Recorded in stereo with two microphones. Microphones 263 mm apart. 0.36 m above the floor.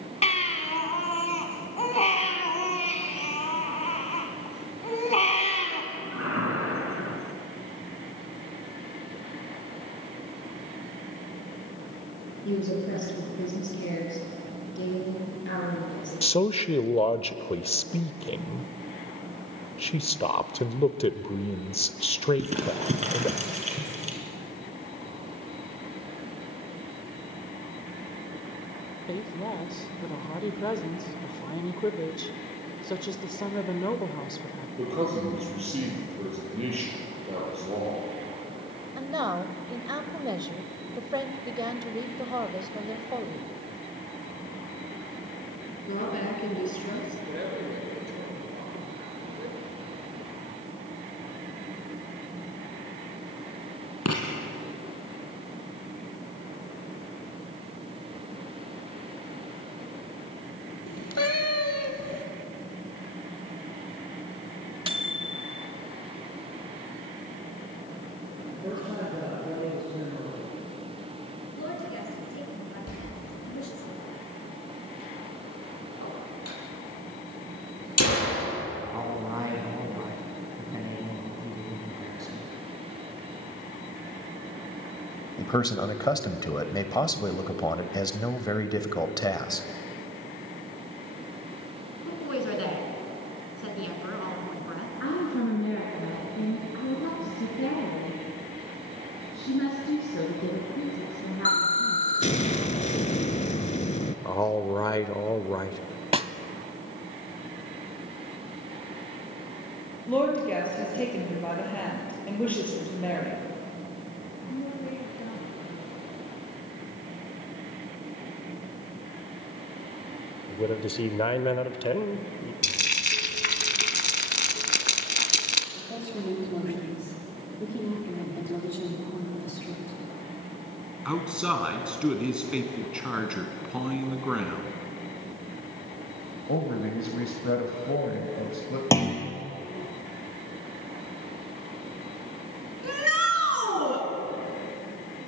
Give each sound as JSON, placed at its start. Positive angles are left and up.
{"t": 0.2, "sound": "a baby crying", "side_deg": 25, "distance_m": 2.5}
{"t": 6.1, "sound": "a whoosh", "side_deg": 75, "distance_m": 3.0}
{"t": 12.4, "sound": "a woman speaking", "side_deg": 50, "distance_m": 8.5}
{"t": 16.2, "sound": "a man speaking", "side_deg": 25, "distance_m": 0.9}
{"t": 22.4, "sound": "crumpling", "side_deg": -30, "distance_m": 4.0}
{"t": 29.1, "sound": "a woman speaking", "side_deg": 20, "distance_m": 1.3}
{"t": 34.8, "sound": "a man speaking", "side_deg": -25, "distance_m": 9.5}
{"t": 39.0, "sound": "a woman speaking", "side_deg": -15, "distance_m": 1.6}
{"t": 45.9, "sound": "a woman speaking", "side_deg": 30, "distance_m": 4.5}
{"t": 47.3, "sound": "a man speaking", "side_deg": -40, "distance_m": 5.5}
{"t": 54.0, "sound": "writing", "side_deg": 85, "distance_m": 5.0}
{"t": 60.9, "sound": "a cat meowing", "side_deg": 85, "distance_m": 1.9}
{"t": 64.9, "sound": "a microwave", "side_deg": -20, "distance_m": 1.2}
{"t": 68.5, "sound": "a man speaking", "side_deg": -15, "distance_m": 7.0}
{"t": 71.5, "sound": "a woman speaking", "side_deg": 65, "distance_m": 7.0}
{"t": 72.9, "sound": "a door slam", "side_deg": 85, "distance_m": 8.0}
{"t": 78.8, "sound": "a man speaking", "side_deg": -15, "distance_m": 3.5}
{"t": 85.4, "sound": "a man speaking", "side_deg": 15, "distance_m": 1.6}
{"t": 92.0, "sound": "a woman speaking", "side_deg": 70, "distance_m": 5.0}
{"t": 95.0, "sound": "a woman speaking", "side_deg": 60, "distance_m": 4.5}
{"t": 101.5, "sound": "an explosion", "side_deg": 30, "distance_m": 1.1}
{"t": 104.2, "sound": "a man speaking", "side_deg": 15, "distance_m": 0.8}
{"t": 106.1, "sound": "a snare drum", "side_deg": -25, "distance_m": 0.8}
{"t": 110.1, "sound": "a woman speaking", "side_deg": 5, "distance_m": 7.5}
{"t": 114.5, "sound": "a woman speaking", "side_deg": 30, "distance_m": 5.0}
{"t": 120.5, "sound": "a man speaking", "side_deg": 20, "distance_m": 1.0}
{"t": 122.6, "sound": "frying", "side_deg": 45, "distance_m": 1.2}
{"t": 125.8, "sound": "a woman speaking", "side_deg": 10, "distance_m": 8.5}
{"t": 131.1, "sound": "a man speaking", "side_deg": -5, "distance_m": 3.0}
{"t": 136.5, "sound": "a man speaking", "side_deg": 55, "distance_m": 1.8}
{"t": 138.9, "sound": "a clunk", "side_deg": 10, "distance_m": 2.5}
{"t": 142.8, "sound": "a shout", "side_deg": -75, "distance_m": 4.5}